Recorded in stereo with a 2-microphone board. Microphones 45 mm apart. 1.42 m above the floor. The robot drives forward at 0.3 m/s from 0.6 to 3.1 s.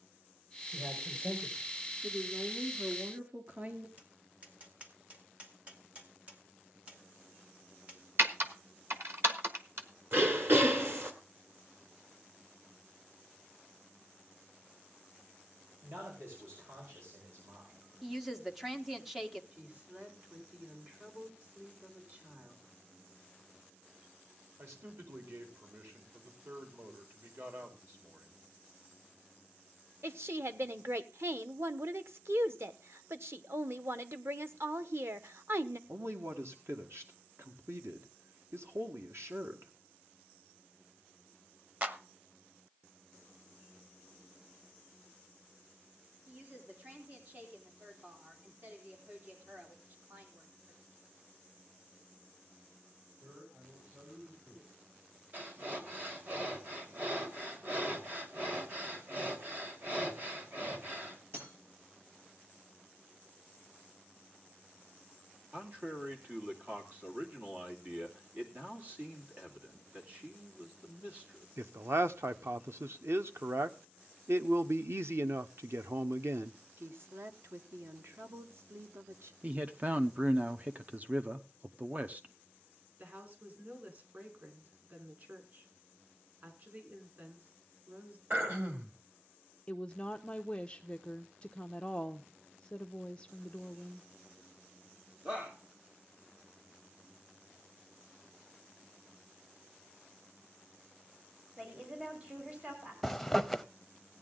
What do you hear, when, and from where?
0.7 s a man speaking: 60° right (ahead or behind), 6 m; by 1.6 s 55° right (ahead or behind), 6 m
2.0 s a woman speaking: 35° right (ahead or behind), 3.5 m; by 3.9 s 40° right (ahead or behind), 3 m
4.0 s tapping: 35° right (ahead or behind), 2.5 m
8.2 s typing on a keyboard: 60° right (ahead or behind), 1.3 m
10.1 s throat clearing: 55° right (ahead or behind), 1.7 m
15.8 s a man speaking: 70° right (ahead or behind), 5 m
18.0 s a woman speaking: 5° right (ahead or behind), 1.3 m
19.5 s a woman speaking: 40° right (ahead or behind), 4 m
24.6 s a man speaking: 75° right (ahead or behind), 3.5 m
30.0 s a woman speaking: 65° right (ahead or behind), 1.0 m
35.9 s a man speaking: 75° right (ahead or behind), 1.7 m
41.8 s a clap: 35° right (ahead or behind), 0.9 m
46.3 s a woman speaking: 40° right (ahead or behind), 3 m
53.2 s a man speaking: 55° right (ahead or behind), 5.5 m
55.3 s breathing: 45° right (ahead or behind), 2 m
61.3 s breaking glass: 65° right (ahead or behind), 6.5 m
65.5 s a man speaking: 35° right (ahead or behind), 2.5 m
71.6 s a man speaking: 70° right (ahead or behind), 0.8 m
76.8 s a woman speaking: 70° right (ahead or behind), 1.2 m
79.4 s a man speaking: 40° right (ahead or behind), 0.6 m
83.0 s a woman speaking: 50° right (ahead or behind), 4.5 m
88.3 s throat clearing: 55° right (ahead or behind), 2.5 m
89.7 s a woman speaking: 20° left (ahead or behind), 0.6 m
95.2 s a shout: 35° right (ahead or behind), 2.5 m
101.6 s a woman speaking: 30° right (ahead or behind), 3.5 m
103.0 s a zipper: 5° left (ahead or behind), 0.7 m